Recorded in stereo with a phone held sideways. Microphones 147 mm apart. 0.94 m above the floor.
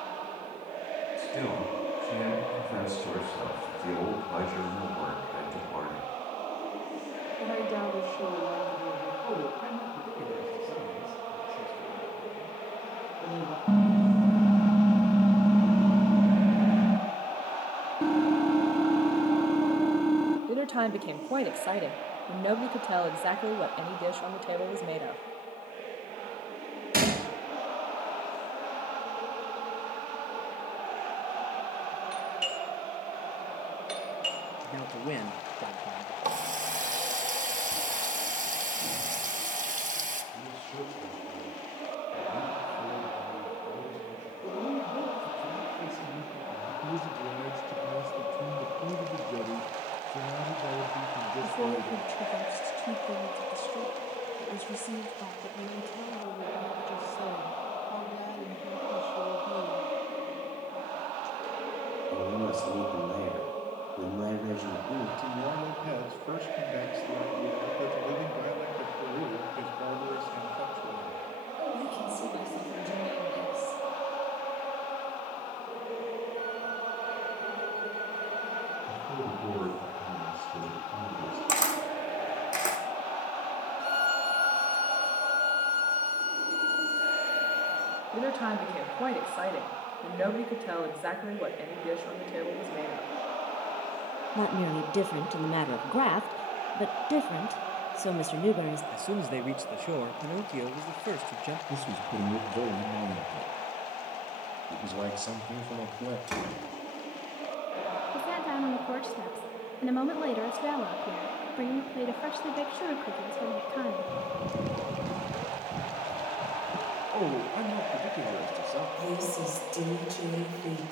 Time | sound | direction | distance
1.2 | a man speaking | 20° left (ahead or behind) | 7.5 m
7.4 | a woman speaking | 20° left (ahead or behind) | 3 m
9.2 | a man speaking | 20° left (ahead or behind) | 10 m
13.7 | typing on a keyboard | 5° left (ahead or behind) | 0.9 m
20.5 | a woman speaking | 40° right (ahead or behind) | 0.7 m
26.9 | a gunshot | 85° right | 0.9 m
32.1 | a doorbell | 5° right (ahead or behind) | 3 m
34.6 | a man speaking | 65° left (ahead or behind) | 0.9 m
36.2 | a running tap | 60° right (ahead or behind) | 1.0 m
40.3 | a man speaking | 50° left (ahead or behind) | 7.5 m
44.4 | a man speaking | 20° left (ahead or behind) | 10 m
46.8 | a man speaking | 20° left (ahead or behind) | 0.8 m
51.4 | a woman speaking | 15° left (ahead or behind) | 1.4 m
55.4 | a woman speaking | 45° left (ahead or behind) | 1.3 m
62.1 | a man speaking | 25° right (ahead or behind) | 2 m
65.2 | a man speaking | 70° right (ahead or behind) | 1.5 m
71.6 | a woman speaking | 45° right (ahead or behind) | 6.5 m
76.3 | a flute | 75° left (ahead or behind) | 3 m
78.9 | a man speaking | 10° left (ahead or behind) | 4.5 m
81.5 | a camera shutter | 55° left (ahead or behind) | 1.5 m
83.8 | a violin | 40° right (ahead or behind) | 1.4 m
88.1 | a woman speaking | 10° right (ahead or behind) | 1.7 m
94.3 | a woman speaking | 45° left (ahead or behind) | 0.6 m
98.9 | a man speaking | 70° right (ahead or behind) | 0.5 m
101.7 | a man speaking | 50° right (ahead or behind) | 1.0 m
104.7 | a man speaking | 30° right (ahead or behind) | 1.7 m
106.3 | a door slam | 5° right (ahead or behind) | 6.5 m
108.1 | a woman speaking | 10° left (ahead or behind) | 0.8 m
114.1 | a bird | 40° right (ahead or behind) | 0.7 m
117.1 | a man speaking | 50° right (ahead or behind) | 1.3 m
119.0 | a woman speaking | 45° right (ahead or behind) | 3.5 m